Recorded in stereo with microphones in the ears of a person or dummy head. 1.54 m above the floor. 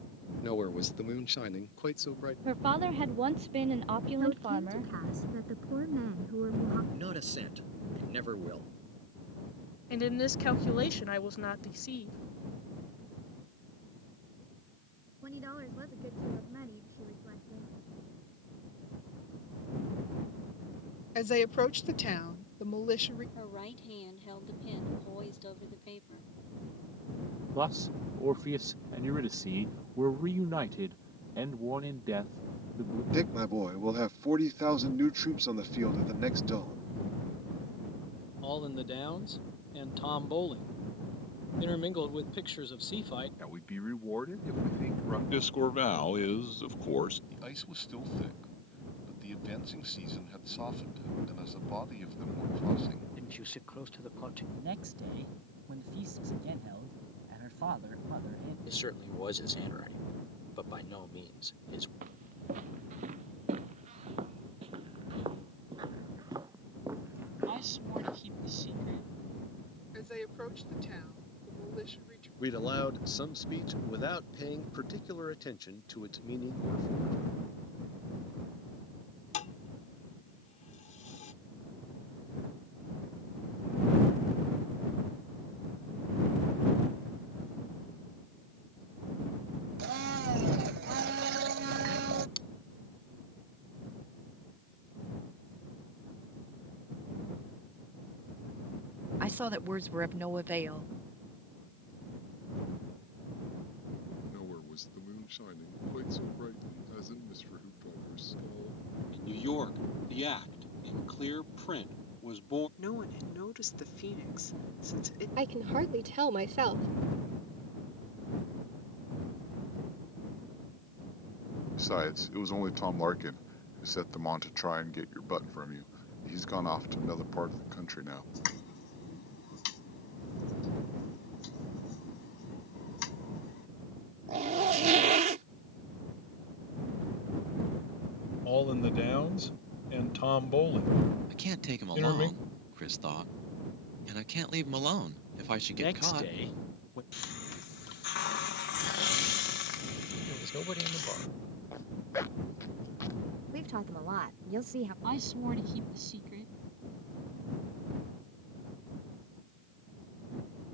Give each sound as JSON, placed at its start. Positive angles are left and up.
{"t": 0.4, "sound": "a man speaking", "side_deg": 25}
{"t": 2.5, "sound": "a woman speaking", "side_deg": -35}
{"t": 4.2, "sound": "a woman speaking", "side_deg": -65}
{"t": 6.9, "sound": "a man speaking", "side_deg": -35}
{"t": 9.9, "sound": "a woman speaking", "side_deg": 55}
{"t": 15.2, "sound": "a woman speaking", "side_deg": -15}
{"t": 21.1, "sound": "a woman speaking", "side_deg": 40}
{"t": 23.4, "sound": "a woman speaking", "side_deg": 35}
{"t": 27.6, "sound": "a man speaking", "side_deg": -20}
{"t": 33.1, "sound": "a man speaking", "side_deg": -15}
{"t": 38.4, "sound": "a man speaking", "side_deg": 30}
{"t": 43.4, "sound": "a man speaking", "side_deg": 10}
{"t": 45.3, "sound": "a man speaking", "side_deg": 40}
{"t": 47.3, "sound": "a man speaking", "side_deg": 5}
{"t": 53.2, "sound": "a man speaking", "side_deg": 5}
{"t": 54.5, "sound": "a man speaking", "side_deg": -60}
{"t": 58.7, "sound": "a man speaking", "side_deg": 25}
{"t": 62.0, "sound": "footsteps", "side_deg": -40}
{"t": 67.5, "sound": "a woman speaking", "side_deg": -35}
{"t": 69.9, "sound": "a woman speaking", "side_deg": 5}
{"t": 72.4, "sound": "a man speaking", "side_deg": 20}
{"t": 79.3, "sound": "a thud", "side_deg": 40}
{"t": 89.8, "sound": "a blender", "side_deg": -55}
{"t": 92.4, "sound": "breaking glass", "side_deg": 25}
{"t": 99.2, "sound": "a woman speaking", "side_deg": -10}
{"t": 104.3, "sound": "a man speaking", "side_deg": 65}
{"t": 109.1, "sound": "a man speaking", "side_deg": 30}
{"t": 112.8, "sound": "a woman speaking", "side_deg": 65}
{"t": 115.4, "sound": "a woman speaking", "side_deg": -40}
{"t": 121.8, "sound": "a man speaking", "side_deg": 15}
{"t": 128.3, "sound": "a pop", "side_deg": 55}
{"t": 134.3, "sound": "a zipper", "side_deg": -35}
{"t": 138.4, "sound": "a man speaking", "side_deg": 50}
{"t": 141.3, "sound": "a man speaking", "side_deg": -55}
{"t": 145.7, "sound": "a man speaking", "side_deg": 60}
{"t": 147.1, "sound": "a hiss", "side_deg": 60}
{"t": 150.3, "sound": "a man speaking", "side_deg": 25}
{"t": 151.7, "sound": "a zipper", "side_deg": 15}
{"t": 153.5, "sound": "a woman speaking", "side_deg": -45}
{"t": 155.0, "sound": "a woman speaking", "side_deg": -50}